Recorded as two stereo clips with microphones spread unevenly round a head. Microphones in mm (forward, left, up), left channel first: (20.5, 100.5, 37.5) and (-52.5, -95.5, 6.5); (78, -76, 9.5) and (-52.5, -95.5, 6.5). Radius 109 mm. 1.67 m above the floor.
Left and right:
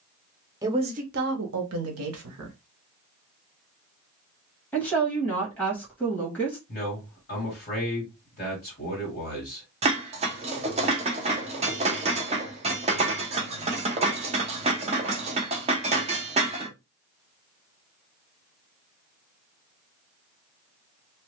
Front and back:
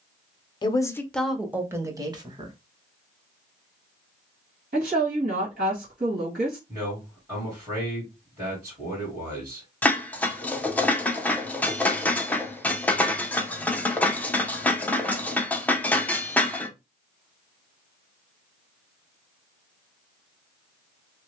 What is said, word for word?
It was Victor who opened the gate for her. And shall you not ask the locust? No, I'm afraid that's what it was.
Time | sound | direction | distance
0.6 | a woman speaking | 30° right | 0.7 m
4.7 | a woman speaking | 150° left | 1.6 m
6.7 | a man speaking | 115° left | 1.8 m
9.8 | dishes clattering | 60° right | 0.7 m